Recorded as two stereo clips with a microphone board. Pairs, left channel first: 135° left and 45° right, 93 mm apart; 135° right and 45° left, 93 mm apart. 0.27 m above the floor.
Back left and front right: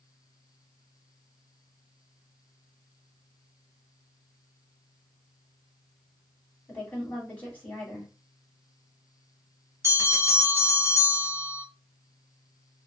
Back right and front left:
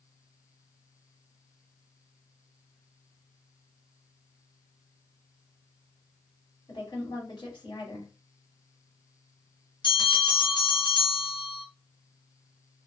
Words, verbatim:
But they couldn't love the gypsy either.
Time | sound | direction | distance
6.7 | a woman speaking | 155° right | 1.8 m
9.8 | a bell | 105° right | 1.3 m